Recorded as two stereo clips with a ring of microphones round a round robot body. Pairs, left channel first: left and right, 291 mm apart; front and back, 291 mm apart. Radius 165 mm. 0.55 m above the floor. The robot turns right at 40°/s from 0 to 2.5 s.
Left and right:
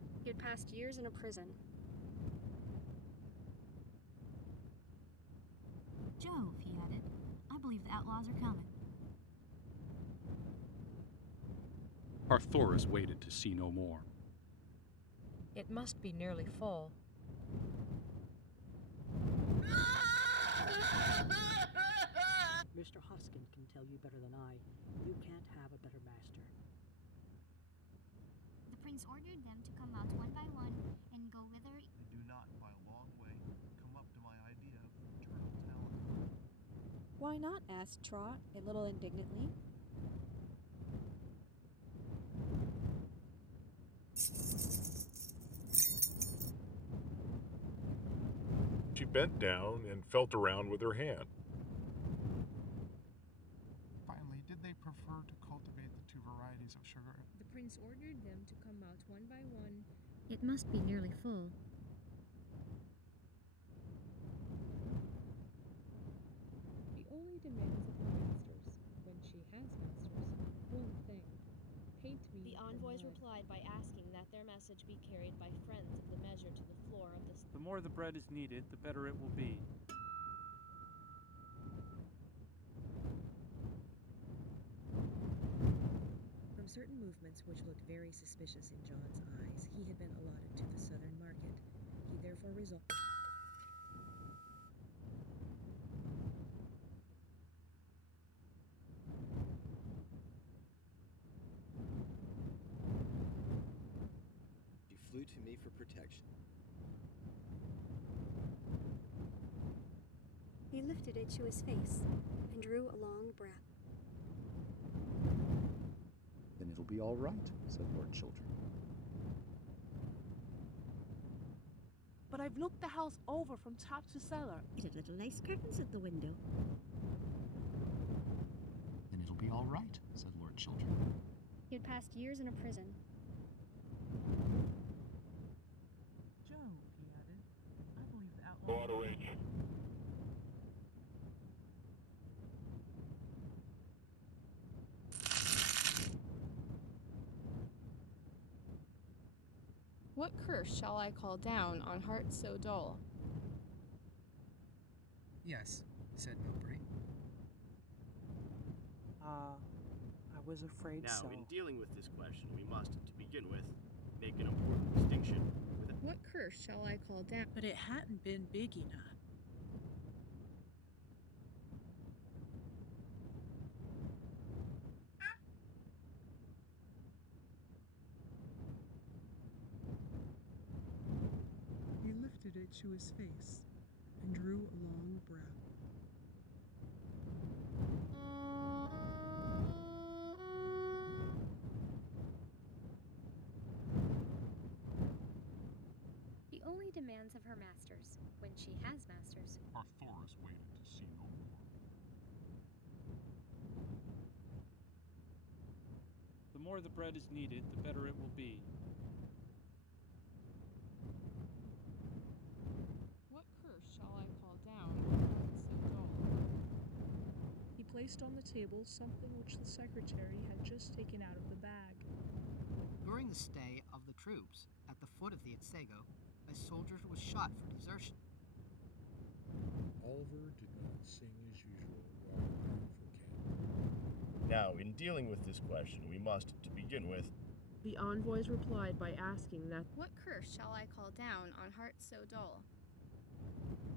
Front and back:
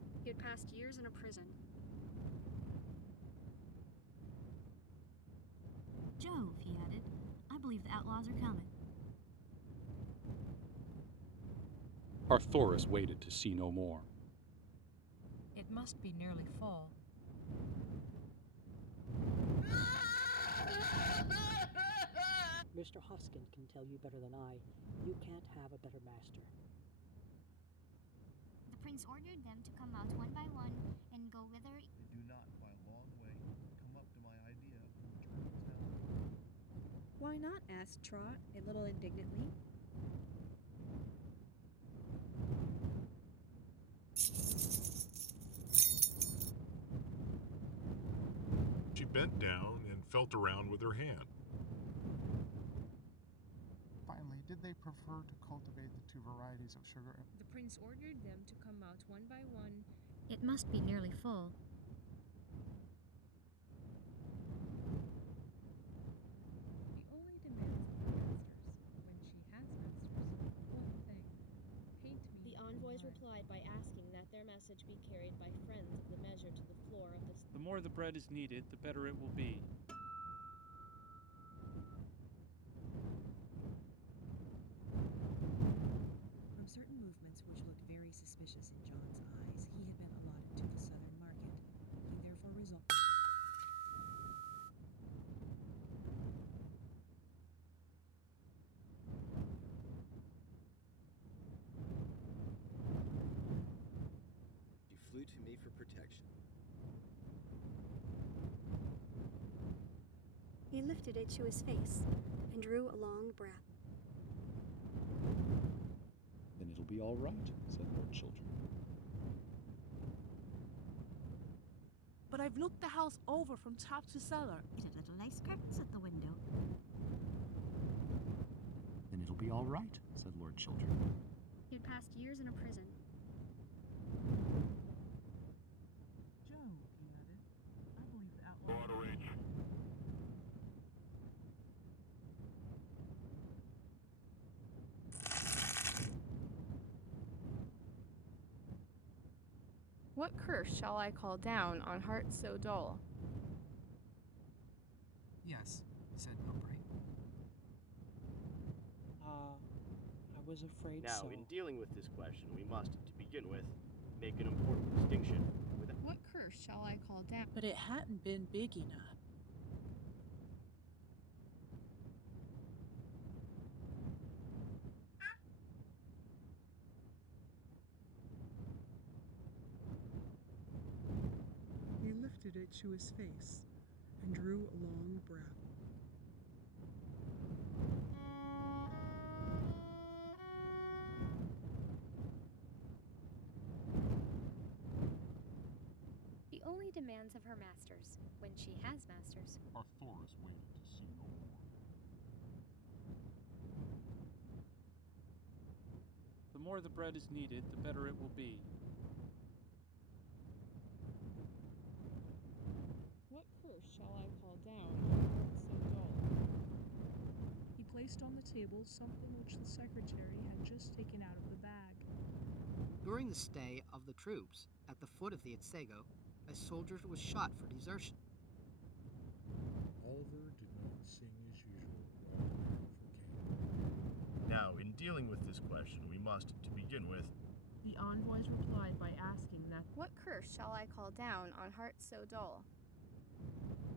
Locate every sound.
0.2 s a woman speaking: 55° right; by 1.6 s straight ahead
6.2 s a woman speaking: 130° right
12.3 s a man speaking: 115° left
15.6 s a woman speaking: 5° left
19.6 s crying: 50° right
22.7 s a man speaking: 115° left
28.7 s a woman speaking: 135° right
32.0 s a man speaking: 60° right
37.2 s a woman speaking: 30° right
44.2 s keys jangling: 155° right
49.0 s a man speaking: 5° left
54.1 s a man speaking: 75° left
57.3 s a woman speaking: 155° left
60.3 s a woman speaking: 150° right
67.0 s a woman speaking: 20° right
72.4 s a woman speaking: 50° left
77.5 s a man speaking: 165° right
79.9 s a guitar: 85° right
86.6 s a woman speaking: 40° right
92.9 s a chime: 155° right
104.9 s a man speaking: 40° left
110.7 s a woman speaking: 140° left
116.6 s a man speaking: 25° right
122.3 s a woman speaking: 175° right
124.8 s a woman speaking: 30° right
129.1 s a man speaking: 100° left
131.7 s a woman speaking: 30° right
136.4 s a woman speaking: 50° right
138.7 s a man speaking: 25° right
145.1 s crumpling: 80° right
150.2 s a woman speaking: 110° left
155.4 s a man speaking: 35° right
159.2 s a woman speaking: 25° right
161.0 s a man speaking: 95° right
166.0 s a woman speaking: 40° right
167.6 s a woman speaking: 115° left
175.2 s a child speaking: 45° left
182.0 s a woman speaking: 140° left
188.1 s a violin: 15° right
196.5 s a woman speaking: 130° right
199.7 s a man speaking: 75° right
206.5 s a man speaking: 125° left
213.3 s a woman speaking: 65° left
217.8 s a woman speaking: 50° right
223.1 s a man speaking: 90° left
230.0 s a man speaking: 45° left
234.5 s a man speaking: 30° left
237.8 s a woman speaking: straight ahead
240.0 s a woman speaking: 105° left